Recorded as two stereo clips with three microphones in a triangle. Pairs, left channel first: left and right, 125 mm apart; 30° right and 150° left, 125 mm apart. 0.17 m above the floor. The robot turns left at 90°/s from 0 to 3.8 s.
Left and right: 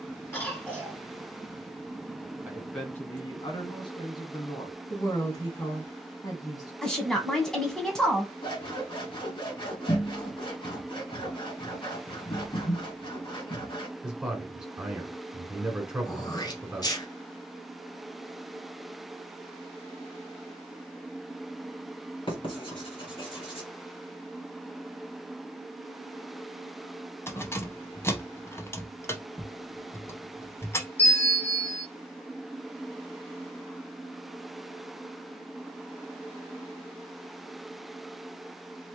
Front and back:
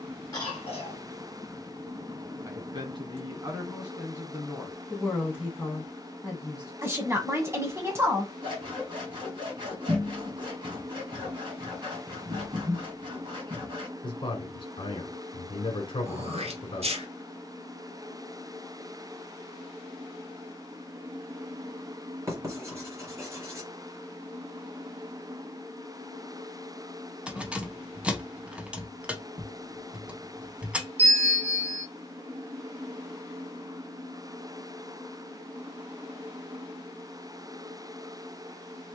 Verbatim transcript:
I have been to the uttermost ends of the north. The world, he called. At least. I should not mind anything at all. His body was iron, and he never troubled himself about it.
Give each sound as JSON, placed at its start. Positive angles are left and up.
{"t": 0.3, "sound": "a cough", "azimuth_deg": 30, "distance_m": 2.0}
{"t": 2.4, "sound": "a man speaking", "azimuth_deg": -160, "distance_m": 1.4}
{"t": 4.9, "sound": "a woman speaking", "azimuth_deg": 80, "distance_m": 1.5}
{"t": 6.8, "sound": "a woman speaking", "azimuth_deg": 165, "distance_m": 1.2}
{"t": 8.4, "sound": "scissors", "azimuth_deg": 120, "distance_m": 2.0}
{"t": 14.0, "sound": "a man speaking", "azimuth_deg": -10, "distance_m": 1.5}
{"t": 16.1, "sound": "throat clearing", "azimuth_deg": 140, "distance_m": 1.0}
{"t": 22.3, "sound": "writing", "azimuth_deg": 95, "distance_m": 2.0}
{"t": 27.3, "sound": "keys jangling", "azimuth_deg": 90, "distance_m": 0.7}
{"t": 31.0, "sound": "a bell", "azimuth_deg": 120, "distance_m": 0.9}